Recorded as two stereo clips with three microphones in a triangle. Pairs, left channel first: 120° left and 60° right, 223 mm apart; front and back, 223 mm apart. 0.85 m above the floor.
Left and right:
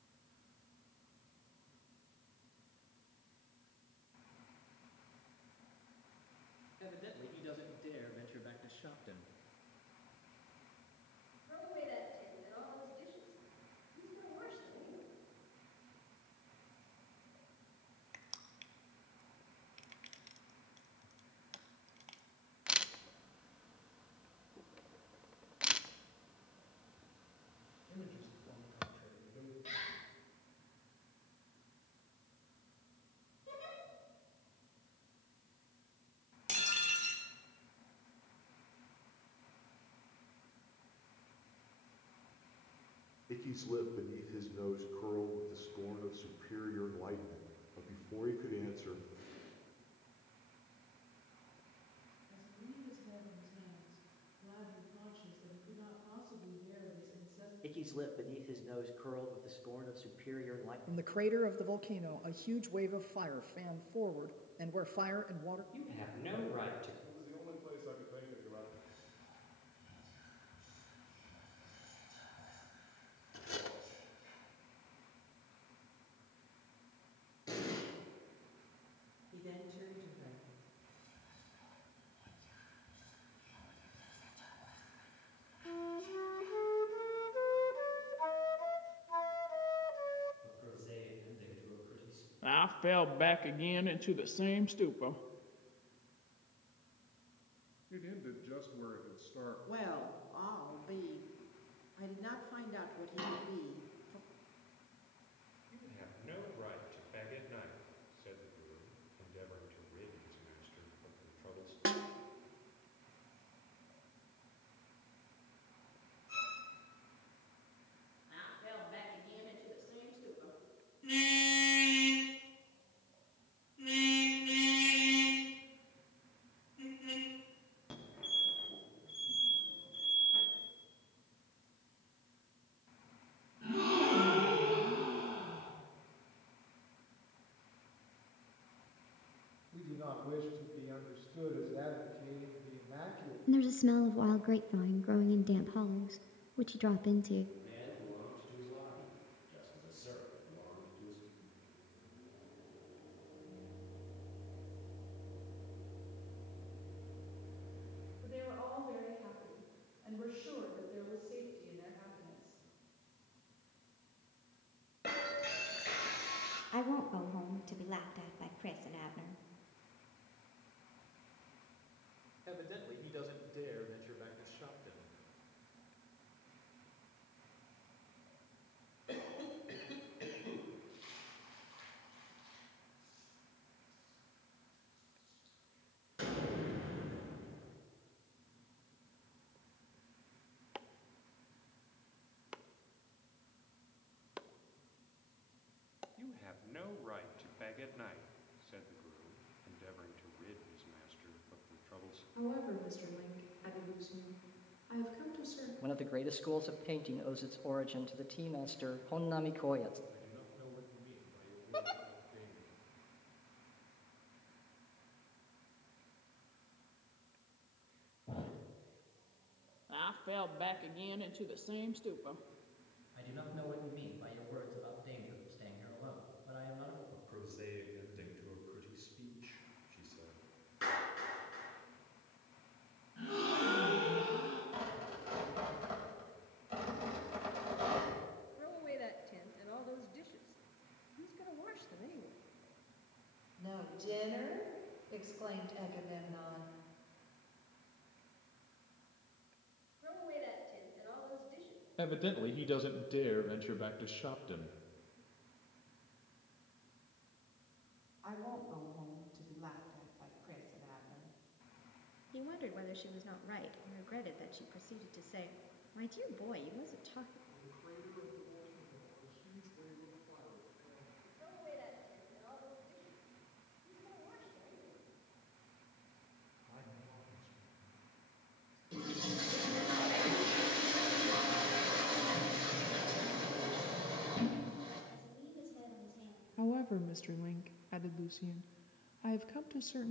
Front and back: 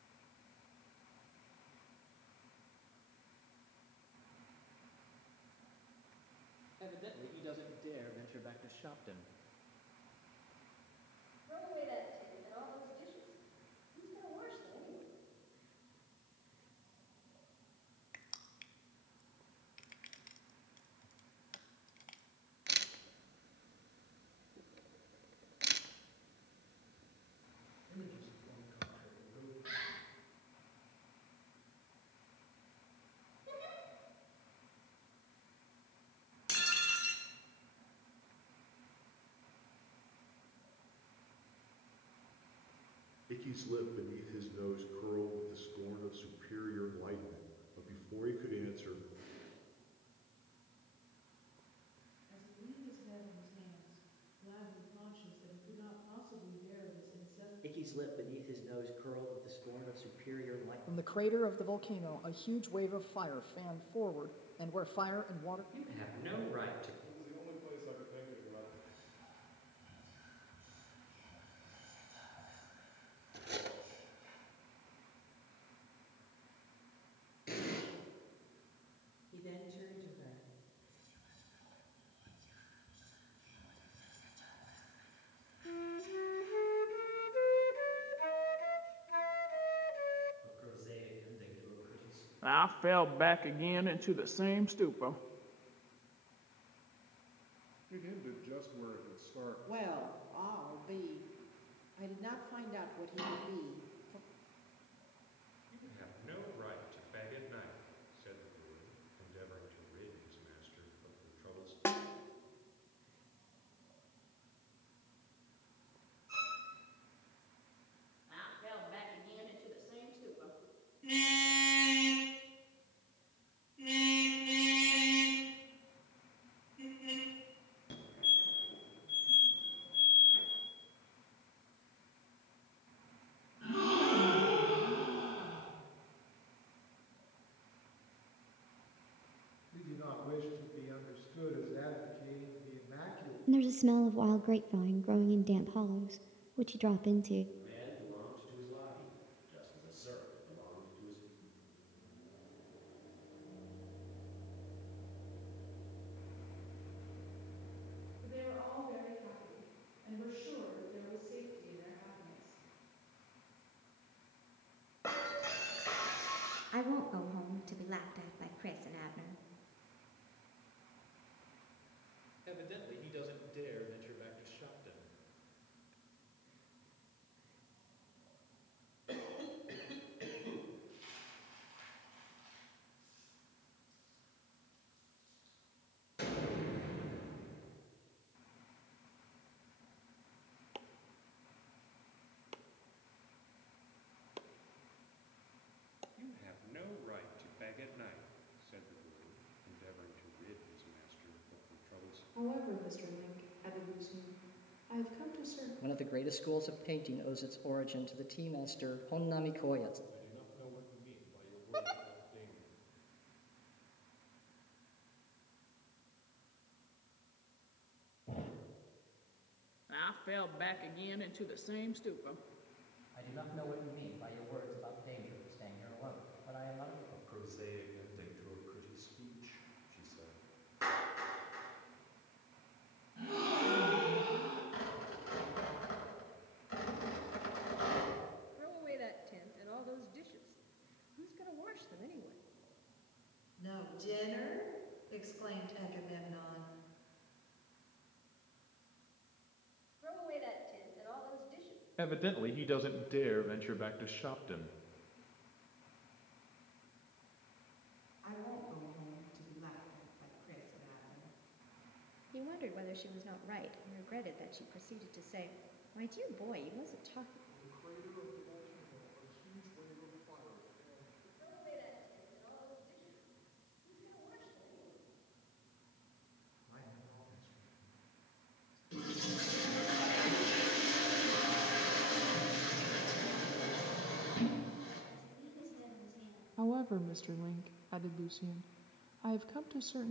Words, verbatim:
Evidently, he doesn't dare venture back to Shopton. Throw away that tape and all those dishes. He's no worse than we were. Images of former contrary removed. Icky's lip beneath his nose curled with the scorn of superior enlightenment, but before he could answer, as he leaned his head on his hands, gladly conscious that he could not possibly bear this incessant... Icky's lip beneath his nose curled with the scorn of superior enlightenment. From the crater of the volcano, a huge wave of fire fanned forward, and where fire and water... You have no right to... It was the only place I could think to go. He then turned to her. A prosaic ending to a pretty story. I fell back again into the same stupor. It ended just where it had started. Well, I'll be. I did not find out what he would be. You have no right to beg at night, said the druid, endeavoring to rid his master of the troubles. I fell back again into the same stupor. Wish to be understood as advocating the immaculate. And there's a smell of wild grapevine growing in damp hollows, which you drop into. The man belonged to his lobby, just as a serf belonged to his... For they were all very happy, and were sure that there was safety in their happiness. I won't go home to be laughed at by Chris and Abner. Evidently, he doesn't dare venture back to Shopton. You have no right to beg at night, said the druid, endeavoring to rid his master of the troubles. However, Mister Link, added Usnu, I have come to serve. One of the greatest schools of painting owes its origin to the tea master Honnami Koyatsu. I do not know what you mean by your word of danger. I fell back again into the same stupor. I do not know what you mean by your words about danger for staying here alone, but I am not afraid. A prosaic ending to a pretty speech, she said. Throw away that tent and all those dishes. Who's gonna wash them anyway? No dinner? Exclaimed Agamemnon. Throw away that tent and all those dishes. Evidently, he doesn't dare venture back to Shopton. I won't go home to be laughed at by Chris and Abner. He wondered whether she was not right and regretted that she proceeded to say, my dear boy, you wasn't talking. The crater of the volcano, a huge wave of fire fanned. Throw away that tent and all those dishes. Who's gonna wash them anyway? I know However, Mister Link, added Lucian, I have come to certain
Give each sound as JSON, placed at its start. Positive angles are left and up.
{"t": 6.8, "sound": "a man speaking", "azimuth_deg": 110, "distance_m": 1.9}
{"t": 11.5, "sound": "a woman speaking", "azimuth_deg": 115, "distance_m": 6.0}
{"t": 18.1, "sound": "crushing", "azimuth_deg": -20, "distance_m": 0.8}
{"t": 22.7, "sound": "a camera shutter", "azimuth_deg": -145, "distance_m": 0.5}
{"t": 27.9, "sound": "a man speaking", "azimuth_deg": 180, "distance_m": 4.5}
{"t": 29.6, "sound": "a bird", "azimuth_deg": 180, "distance_m": 2.0}
{"t": 33.5, "sound": "a giggle", "azimuth_deg": 140, "distance_m": 6.0}
{"t": 36.5, "sound": "dishes clattering", "azimuth_deg": -5, "distance_m": 1.7}
{"t": 43.3, "sound": "a man speaking", "azimuth_deg": -165, "distance_m": 2.5}
{"t": 49.1, "sound": "an explosion", "azimuth_deg": 145, "distance_m": 10.0}
{"t": 52.3, "sound": "a woman speaking", "azimuth_deg": -130, "distance_m": 9.0}
{"t": 57.6, "sound": "a man speaking", "azimuth_deg": -145, "distance_m": 2.5}
{"t": 60.9, "sound": "a woman speaking", "azimuth_deg": -50, "distance_m": 0.7}
{"t": 65.7, "sound": "a man speaking", "azimuth_deg": 180, "distance_m": 3.0}
{"t": 67.0, "sound": "a man speaking", "azimuth_deg": -130, "distance_m": 5.0}
{"t": 68.7, "sound": "whispering", "azimuth_deg": 100, "distance_m": 6.5}
{"t": 73.3, "sound": "cutlery clinking", "azimuth_deg": 140, "distance_m": 1.1}
{"t": 77.5, "sound": "an explosion", "azimuth_deg": 45, "distance_m": 3.0}
{"t": 79.3, "sound": "a woman speaking", "azimuth_deg": -30, "distance_m": 3.0}
{"t": 80.8, "sound": "whispering", "azimuth_deg": -155, "distance_m": 2.0}
{"t": 85.7, "sound": "a flute", "azimuth_deg": 50, "distance_m": 0.6}
{"t": 90.4, "sound": "a man speaking", "azimuth_deg": 175, "distance_m": 8.5}
{"t": 92.4, "sound": "a woman speaking", "azimuth_deg": 110, "distance_m": 0.6}
{"t": 97.9, "sound": "a man speaking", "azimuth_deg": 140, "distance_m": 1.3}
{"t": 99.7, "sound": "a woman speaking", "azimuth_deg": 130, "distance_m": 1.9}
{"t": 103.2, "sound": "a snare drum", "azimuth_deg": -140, "distance_m": 6.5}
{"t": 105.7, "sound": "a man speaking", "azimuth_deg": 170, "distance_m": 3.5}
{"t": 111.8, "sound": "a snare drum", "azimuth_deg": -80, "distance_m": 1.0}
{"t": 116.3, "sound": "a violin", "azimuth_deg": 105, "distance_m": 8.0}
{"t": 118.3, "sound": "a woman speaking", "azimuth_deg": 100, "distance_m": 8.0}
{"t": 121.0, "sound": "a car horn", "azimuth_deg": 125, "distance_m": 6.5}
{"t": 127.9, "sound": "a fire alarm", "azimuth_deg": 25, "distance_m": 3.0}
{"t": 133.6, "sound": "a gasp", "azimuth_deg": -15, "distance_m": 4.5}
{"t": 139.7, "sound": "a man speaking", "azimuth_deg": 5, "distance_m": 4.5}
{"t": 143.5, "sound": "a woman speaking", "azimuth_deg": 125, "distance_m": 0.5}
{"t": 147.6, "sound": "a man speaking", "azimuth_deg": 170, "distance_m": 8.5}
{"t": 151.4, "sound": "a microwave", "azimuth_deg": 65, "distance_m": 6.5}
{"t": 158.2, "sound": "a woman speaking", "azimuth_deg": -145, "distance_m": 5.0}
{"t": 165.0, "sound": "breaking glass", "azimuth_deg": 80, "distance_m": 2.0}
{"t": 166.7, "sound": "a woman speaking", "azimuth_deg": 165, "distance_m": 1.4}
{"t": 172.5, "sound": "a man speaking", "azimuth_deg": -135, "distance_m": 2.5}
{"t": 179.1, "sound": "a cough", "azimuth_deg": 155, "distance_m": 4.5}
{"t": 180.9, "sound": "a dropped coin", "azimuth_deg": -125, "distance_m": 9.0}
{"t": 186.2, "sound": "an explosion", "azimuth_deg": -40, "distance_m": 3.5}
{"t": 190.8, "sound": "chopping", "azimuth_deg": -140, "distance_m": 0.5}
{"t": 196.2, "sound": "a man speaking", "azimuth_deg": -145, "distance_m": 1.8}
{"t": 202.3, "sound": "a woman speaking", "azimuth_deg": 125, "distance_m": 3.0}
{"t": 205.8, "sound": "a man speaking", "azimuth_deg": 35, "distance_m": 1.1}
{"t": 210.1, "sound": "a man speaking", "azimuth_deg": -55, "distance_m": 3.5}
{"t": 211.7, "sound": "a giggle", "azimuth_deg": 140, "distance_m": 0.8}
{"t": 218.3, "sound": "a thud", "azimuth_deg": 55, "distance_m": 1.5}
{"t": 219.9, "sound": "a woman speaking", "azimuth_deg": -5, "distance_m": 0.8}
{"t": 223.1, "sound": "a man speaking", "azimuth_deg": -75, "distance_m": 4.5}
{"t": 227.1, "sound": "a man speaking", "azimuth_deg": -105, "distance_m": 4.0}
{"t": 230.8, "sound": "a clap", "azimuth_deg": 105, "distance_m": 8.5}
{"t": 233.2, "sound": "a gasp", "azimuth_deg": 135, "distance_m": 4.0}
{"t": 234.7, "sound": "tearing paper", "azimuth_deg": 5, "distance_m": 4.5}
{"t": 238.6, "sound": "a woman speaking", "azimuth_deg": 150, "distance_m": 1.2}
{"t": 243.6, "sound": "a woman speaking", "azimuth_deg": 10, "distance_m": 4.0}
{"t": 250.0, "sound": "a woman speaking", "azimuth_deg": -95, "distance_m": 5.0}
{"t": 252.0, "sound": "a man speaking", "azimuth_deg": 75, "distance_m": 1.1}
{"t": 258.2, "sound": "a woman speaking", "azimuth_deg": 10, "distance_m": 6.0}
{"t": 262.3, "sound": "a woman speaking", "azimuth_deg": 140, "distance_m": 1.3}
{"t": 267.5, "sound": "a woman speaking", "azimuth_deg": 115, "distance_m": 4.0}
{"t": 271.4, "sound": "a woman speaking", "azimuth_deg": 20, "distance_m": 7.0}
{"t": 276.7, "sound": "a man speaking", "azimuth_deg": -5, "distance_m": 2.5}
{"t": 278.9, "sound": "a toilet flushing", "azimuth_deg": 5, "distance_m": 3.5}
{"t": 285.1, "sound": "a woman speaking", "azimuth_deg": -175, "distance_m": 4.5}
{"t": 286.6, "sound": "a woman speaking", "azimuth_deg": 125, "distance_m": 0.6}